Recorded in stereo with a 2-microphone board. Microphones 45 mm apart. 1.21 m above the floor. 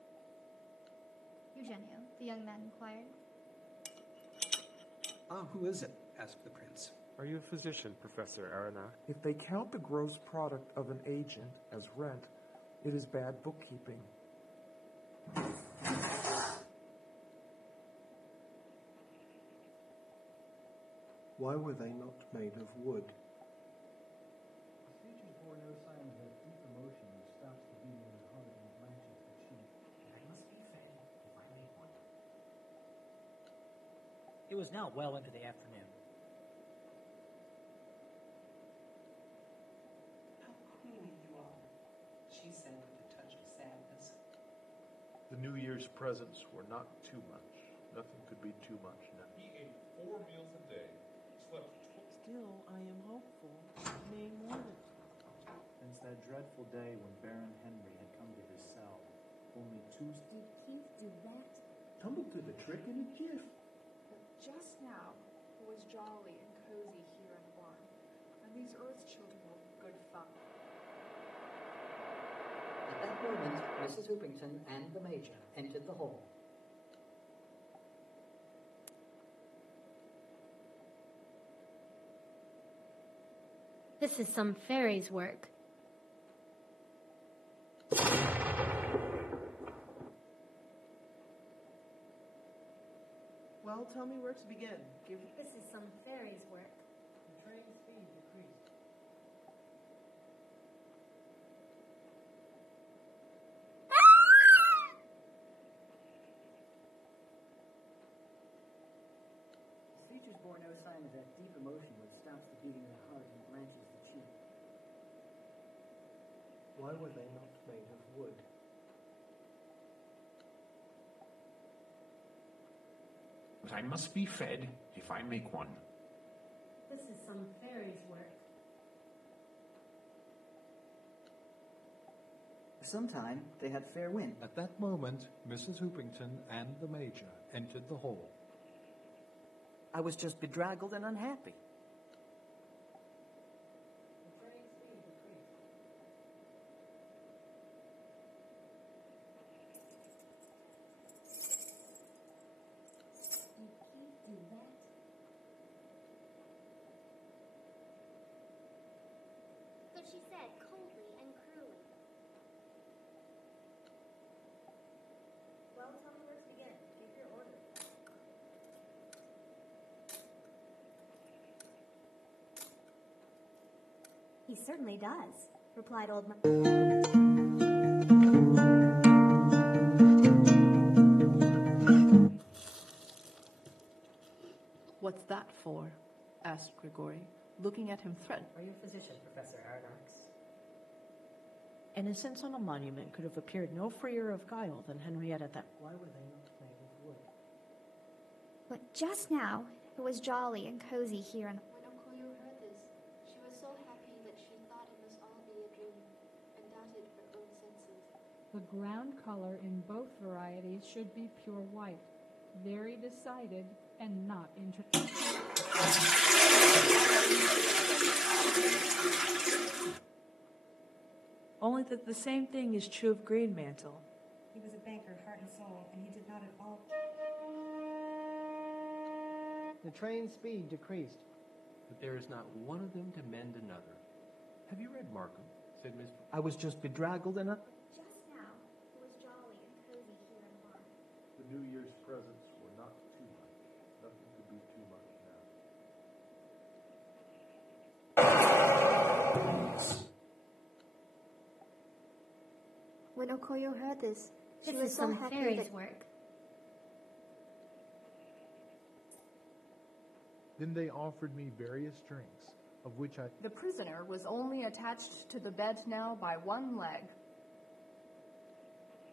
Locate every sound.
1.6 s a woman speaking: 20° left (ahead or behind), 1.4 m
3.9 s a rattle: 10° left (ahead or behind), 0.7 m
5.3 s a man speaking: 5° right (ahead or behind), 1.8 m
7.2 s a man speaking: 50° right (ahead or behind), 0.5 m
9.1 s a woman speaking: 80° left, 0.9 m
15.3 s crushing: 45° left (ahead or behind), 6 m
21.4 s a man speaking: 65° left (ahead or behind), 1.5 m
24.9 s a man speaking: 15° right (ahead or behind), 2.5 m
30.0 s a man speaking: 80° left, 5.5 m
34.5 s a man speaking: 45° left (ahead or behind), 1.0 m
40.4 s a woman speaking: 10° left (ahead or behind), 8 m
45.3 s a man speaking: 40° left (ahead or behind), 1.4 m
49.4 s a man speaking: 5° left (ahead or behind), 7 m
52.1 s a woman speaking: 5° right (ahead or behind), 1.7 m
53.8 s a cupboard door: 25° left (ahead or behind), 1.4 m
55.8 s a man speaking: 15° right (ahead or behind), 1.5 m
60.3 s a woman speaking: 75° left (ahead or behind), 2 m
62.0 s a man speaking: 55° left (ahead or behind), 2.5 m
64.1 s a woman speaking: 20° left (ahead or behind), 3 m
70.3 s a whoosh: 10° right (ahead or behind), 3.5 m
72.9 s a man speaking: 25° left (ahead or behind), 4.5 m
78.9 s a ringtone: 40° left (ahead or behind), 0.6 m
84.0 s a woman speaking: 25° right (ahead or behind), 0.7 m
87.9 s an explosion: 40° right (ahead or behind), 1.3 m
93.6 s a woman speaking: 30° left (ahead or behind), 2.5 m
95.4 s a woman speaking: 65° left (ahead or behind), 4 m
97.3 s a man speaking: 45° left (ahead or behind), 6.5 m
103.9 s a baby crying: 50° right (ahead or behind), 1.1 m
109.9 s a man speaking: 70° left (ahead or behind), 2.5 m
116.8 s a man speaking: 35° left (ahead or behind), 5 m
123.6 s a man speaking: 25° left (ahead or behind), 1.9 m
126.9 s a woman speaking: 60° left (ahead or behind), 5 m
132.8 s a man speaking: 75° left (ahead or behind), 1.8 m
134.4 s a man speaking: 35° left (ahead or behind), 1.0 m
139.9 s a man speaking: 50° right (ahead or behind), 0.8 m
144.2 s a man speaking: 70° left (ahead or behind), 5 m
149.7 s keys jangling: 80° left, 1.8 m
153.6 s a woman speaking: 55° left (ahead or behind), 8.5 m
159.9 s a woman speaking: 10° right (ahead or behind), 3 m
165.8 s a woman speaking: 50° left (ahead or behind), 6 m
167.8 s a camera shutter: 15° left (ahead or behind), 4 m
174.5 s a woman speaking: 60° left (ahead or behind), 2 m
176.4 s a guitar: 25° right (ahead or behind), 0.6 m
182.4 s chewing: 10° right (ahead or behind), 4.5 m
185.0 s a woman speaking: 30° right (ahead or behind), 1.1 m
188.6 s a man speaking: 55° left (ahead or behind), 5.5 m
192.0 s a woman speaking: 25° left (ahead or behind), 0.9 m
195.8 s a man speaking: 75° left (ahead or behind), 4 m
198.7 s a woman speaking: centre (ahead or behind), 0.6 m
201.7 s a woman speaking: 5° left (ahead or behind), 4.5 m
208.5 s a woman speaking: 10° right (ahead or behind), 0.7 m
214.9 s a toilet flushing: 15° right (ahead or behind), 0.8 m
221.6 s a woman speaking: 10° right (ahead or behind), 1.1 m
224.5 s a woman speaking: 5° right (ahead or behind), 6.5 m
226.9 s a flute: 35° right (ahead or behind), 1.2 m
229.8 s a man speaking: 20° left (ahead or behind), 0.6 m
231.9 s a man speaking: 35° left (ahead or behind), 1.1 m
236.3 s a man speaking: 30° right (ahead or behind), 0.8 m
237.7 s a woman speaking: 30° left (ahead or behind), 5.5 m
241.4 s a man speaking: 50° left (ahead or behind), 2 m
248.2 s a drill: 60° left (ahead or behind), 4 m
253.2 s a woman speaking: 85° right, 0.9 m
254.7 s a woman speaking: 30° left (ahead or behind), 1.8 m
259.1 s keys jangling: 45° left (ahead or behind), 7 m
260.6 s a man speaking: 5° left (ahead or behind), 0.5 m
263.4 s a woman speaking: 75° left (ahead or behind), 1.1 m